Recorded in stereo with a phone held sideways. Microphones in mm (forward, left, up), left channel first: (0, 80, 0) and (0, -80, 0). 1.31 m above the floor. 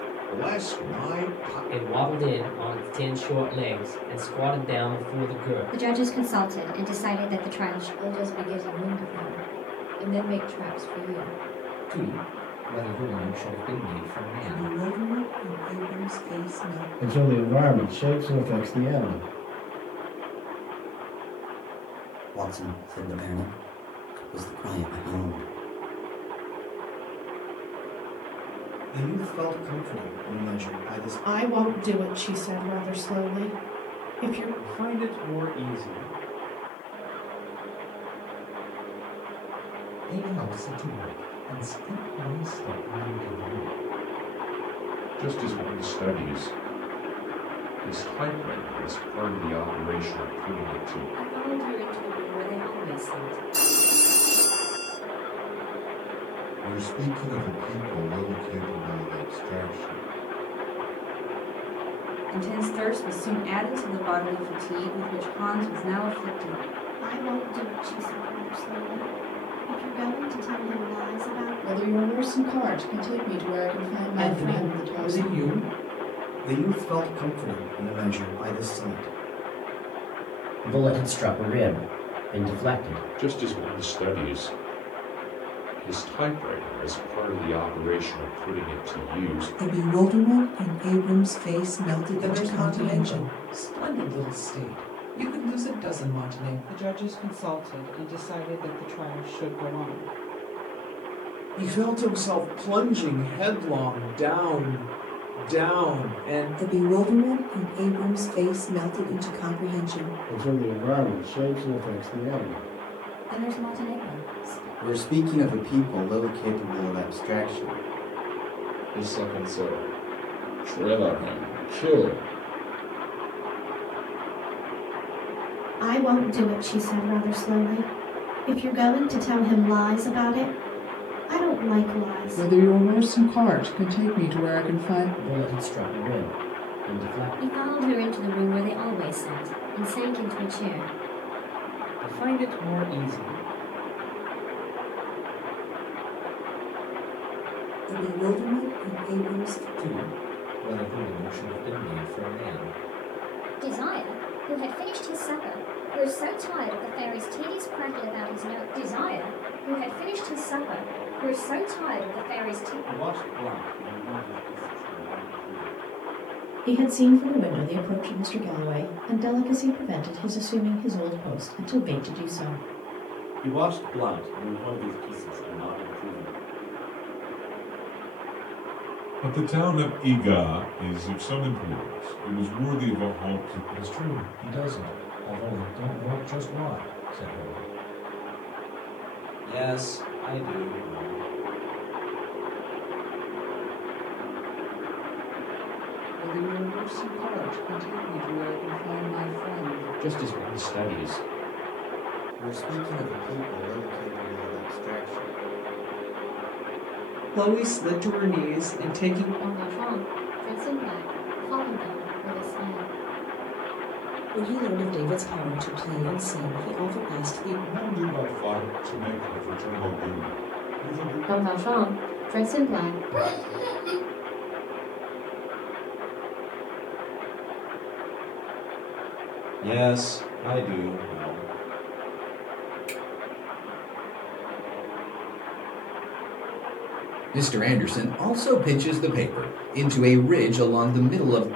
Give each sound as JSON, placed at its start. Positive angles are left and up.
{"t": 0.3, "sound": "a man speaking", "side_deg": -60, "distance_m": 1.3}
{"t": 1.7, "sound": "a man speaking", "side_deg": -70, "distance_m": 1.2}
{"t": 5.7, "sound": "a woman speaking", "side_deg": -75, "distance_m": 0.6}
{"t": 8.0, "sound": "a woman speaking", "side_deg": -65, "distance_m": 1.3}
{"t": 11.9, "sound": "a man speaking", "side_deg": -75, "distance_m": 1.8}
{"t": 14.4, "sound": "a woman speaking", "side_deg": -80, "distance_m": 1.4}
{"t": 17.0, "sound": "a man speaking", "side_deg": -75, "distance_m": 1.3}
{"t": 22.4, "sound": "a man speaking", "side_deg": 25, "distance_m": 0.6}
{"t": 28.9, "sound": "a man speaking", "side_deg": -25, "distance_m": 1.4}
{"t": 31.2, "sound": "a woman speaking", "side_deg": -55, "distance_m": 0.6}
{"t": 34.6, "sound": "a man speaking", "side_deg": -30, "distance_m": 0.9}
{"t": 40.1, "sound": "a man speaking", "side_deg": -70, "distance_m": 1.7}
{"t": 45.2, "sound": "a man speaking", "side_deg": -5, "distance_m": 1.3}
{"t": 51.2, "sound": "a woman speaking", "side_deg": -75, "distance_m": 1.4}
{"t": 53.5, "sound": "a phone ringing", "side_deg": -20, "distance_m": 0.8}
{"t": 56.6, "sound": "a man speaking", "side_deg": -75, "distance_m": 1.6}
{"t": 62.3, "sound": "a woman speaking", "side_deg": -5, "distance_m": 1.1}
{"t": 67.0, "sound": "a woman speaking", "side_deg": -5, "distance_m": 1.1}
{"t": 71.6, "sound": "a woman speaking", "side_deg": -30, "distance_m": 0.9}
{"t": 74.2, "sound": "a woman speaking", "side_deg": -30, "distance_m": 0.7}
{"t": 76.4, "sound": "a man speaking", "side_deg": -10, "distance_m": 1.3}
{"t": 80.6, "sound": "a man speaking", "side_deg": -75, "distance_m": 1.6}
{"t": 83.2, "sound": "a man speaking", "side_deg": 45, "distance_m": 0.6}
{"t": 89.6, "sound": "a woman speaking", "side_deg": 5, "distance_m": 0.8}
{"t": 92.2, "sound": "a woman speaking", "side_deg": -65, "distance_m": 1.1}
{"t": 96.7, "sound": "a woman speaking", "side_deg": 0, "distance_m": 0.5}
{"t": 101.6, "sound": "a woman speaking", "side_deg": -35, "distance_m": 0.7}
{"t": 106.6, "sound": "a woman speaking", "side_deg": -20, "distance_m": 1.1}
{"t": 110.3, "sound": "a man speaking", "side_deg": -25, "distance_m": 0.7}
{"t": 113.3, "sound": "a woman speaking", "side_deg": -80, "distance_m": 1.7}
{"t": 114.8, "sound": "a man speaking", "side_deg": 30, "distance_m": 0.8}
{"t": 119.0, "sound": "a man speaking", "side_deg": -50, "distance_m": 0.7}
{"t": 125.8, "sound": "a woman speaking", "side_deg": -80, "distance_m": 1.5}
{"t": 132.4, "sound": "a woman speaking", "side_deg": 10, "distance_m": 0.7}
{"t": 135.2, "sound": "a man speaking", "side_deg": -70, "distance_m": 1.2}
{"t": 137.4, "sound": "a woman speaking", "side_deg": -80, "distance_m": 0.6}
{"t": 142.0, "sound": "a man speaking", "side_deg": 85, "distance_m": 0.6}
{"t": 147.9, "sound": "a woman speaking", "side_deg": 55, "distance_m": 0.8}
{"t": 149.8, "sound": "a man speaking", "side_deg": -75, "distance_m": 1.5}
{"t": 153.6, "sound": "a man speaking", "side_deg": -30, "distance_m": 0.6}
{"t": 158.8, "sound": "a man speaking", "side_deg": -55, "distance_m": 1.0}
{"t": 162.9, "sound": "a man speaking", "side_deg": 0, "distance_m": 1.0}
{"t": 166.7, "sound": "a woman speaking", "side_deg": -60, "distance_m": 0.7}
{"t": 173.4, "sound": "a man speaking", "side_deg": -45, "distance_m": 0.9}
{"t": 179.2, "sound": "a man speaking", "side_deg": -60, "distance_m": 1.3}
{"t": 183.7, "sound": "a man speaking", "side_deg": -75, "distance_m": 1.6}
{"t": 189.4, "sound": "a man speaking", "side_deg": -10, "distance_m": 1.1}
{"t": 196.2, "sound": "a woman speaking", "side_deg": -20, "distance_m": 1.2}
{"t": 200.0, "sound": "a man speaking", "side_deg": -60, "distance_m": 0.9}
{"t": 202.4, "sound": "a man speaking", "side_deg": 20, "distance_m": 0.5}
{"t": 207.3, "sound": "a woman speaking", "side_deg": -60, "distance_m": 0.7}
{"t": 209.4, "sound": "a woman speaking", "side_deg": -75, "distance_m": 1.2}
{"t": 214.3, "sound": "a woman speaking", "side_deg": 35, "distance_m": 0.7}
{"t": 217.6, "sound": "a man speaking", "side_deg": -60, "distance_m": 1.1}
{"t": 221.3, "sound": "a woman speaking", "side_deg": -20, "distance_m": 0.7}
{"t": 223.1, "sound": "laughter", "side_deg": -70, "distance_m": 1.0}
{"t": 229.6, "sound": "a man speaking", "side_deg": -55, "distance_m": 0.5}
{"t": 232.9, "sound": "a finger snap", "side_deg": -55, "distance_m": 1.1}
{"t": 237.3, "sound": "a man speaking", "side_deg": -70, "distance_m": 0.5}